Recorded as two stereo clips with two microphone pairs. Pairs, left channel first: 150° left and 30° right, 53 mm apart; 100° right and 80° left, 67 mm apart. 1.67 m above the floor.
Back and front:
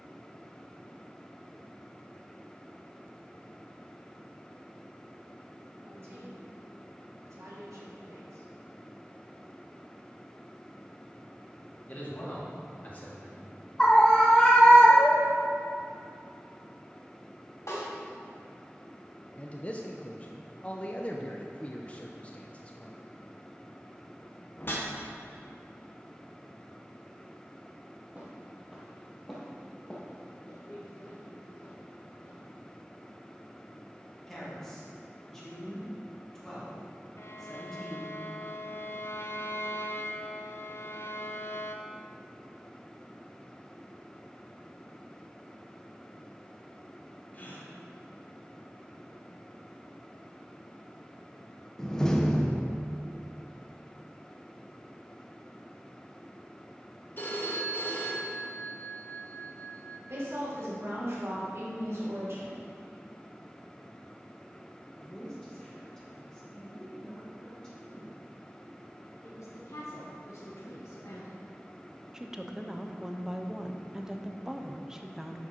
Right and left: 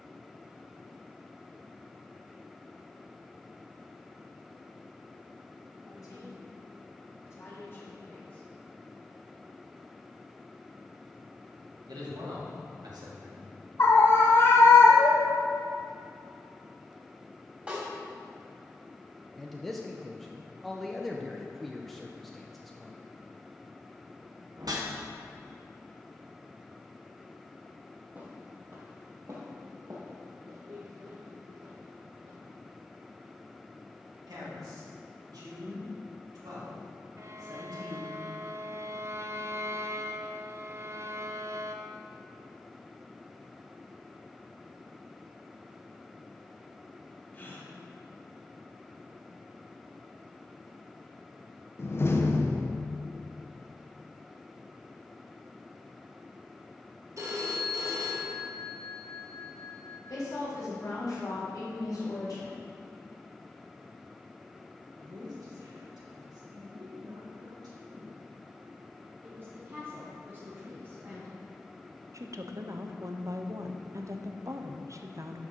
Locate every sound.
5.8 s a woman speaking: 70° right, 3 m; by 8.5 s 25° right, 2 m
11.9 s a man speaking: 90° left, 2 m
13.8 s a scream: 130° right, 0.7 m
17.7 s a snare drum: 155° left, 3 m
19.4 s a man speaking: 175° left, 0.6 m
24.6 s a whoosh: 105° left, 1.3 m
28.1 s footsteps: 25° left, 2.5 m; by 32.4 s 100° left, 5 m
34.3 s a man speaking: 70° left, 2.5 m
37.2 s a violin: 120° left, 0.5 m
47.3 s a gasp: 155° right, 1.5 m
51.8 s a door slam: 135° right, 0.7 m
57.2 s a phone ringing: 105° left, 1.3 m
60.1 s a woman speaking: 70° right, 2.0 m
65.0 s a woman speaking: 70° left, 1.7 m
69.2 s a woman speaking: 145° left, 1.3 m
72.1 s a woman speaking: 50° left, 0.7 m